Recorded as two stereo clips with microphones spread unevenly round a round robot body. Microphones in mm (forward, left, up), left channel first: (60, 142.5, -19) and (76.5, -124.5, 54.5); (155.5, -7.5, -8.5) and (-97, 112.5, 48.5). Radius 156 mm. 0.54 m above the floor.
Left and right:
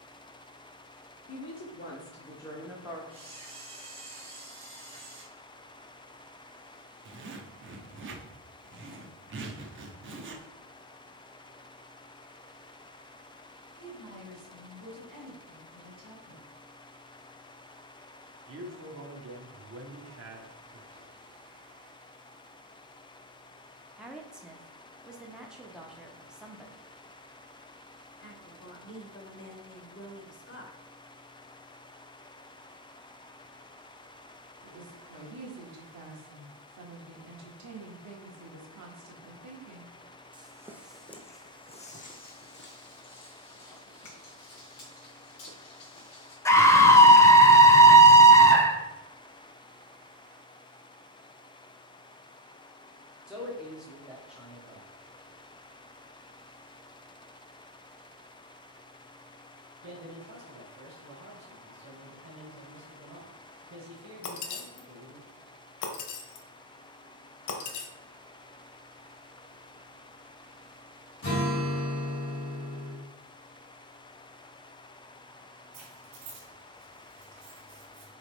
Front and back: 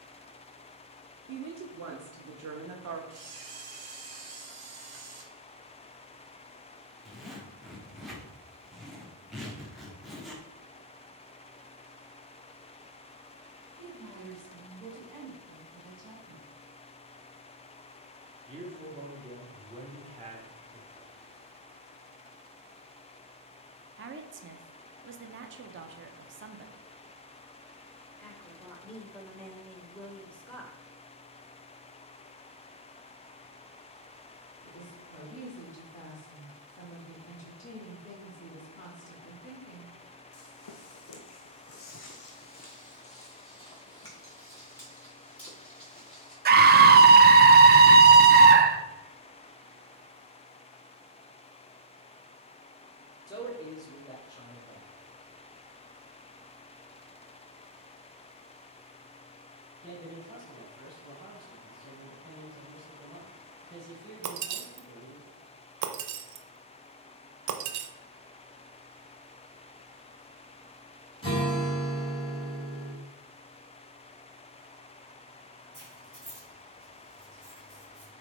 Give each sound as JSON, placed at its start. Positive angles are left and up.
{"t": 1.3, "sound": "a woman speaking", "azimuth_deg": 105, "distance_m": 1.4}
{"t": 3.1, "sound": "a camera shutter", "azimuth_deg": -165, "distance_m": 1.6}
{"t": 7.0, "sound": "a zipper", "azimuth_deg": -90, "distance_m": 1.1}
{"t": 13.8, "sound": "a woman speaking", "azimuth_deg": -110, "distance_m": 3.0}
{"t": 18.5, "sound": "a man speaking", "azimuth_deg": -130, "distance_m": 1.2}
{"t": 24.0, "sound": "a woman speaking", "azimuth_deg": 155, "distance_m": 0.8}
{"t": 28.2, "sound": "a woman speaking", "azimuth_deg": 55, "distance_m": 1.7}
{"t": 34.6, "sound": "a woman speaking", "azimuth_deg": -75, "distance_m": 1.8}
{"t": 40.3, "sound": "footsteps", "azimuth_deg": -25, "distance_m": 1.2}
{"t": 46.5, "sound": "a scream", "azimuth_deg": 115, "distance_m": 0.7}
{"t": 53.3, "sound": "a man speaking", "azimuth_deg": 20, "distance_m": 1.5}
{"t": 59.8, "sound": "a man speaking", "azimuth_deg": -125, "distance_m": 3.5}
{"t": 64.2, "sound": "breaking glass", "azimuth_deg": 130, "distance_m": 0.8}
{"t": 71.2, "sound": "a guitar", "azimuth_deg": 45, "distance_m": 3.5}
{"t": 75.7, "sound": "keys jangling", "azimuth_deg": -110, "distance_m": 3.5}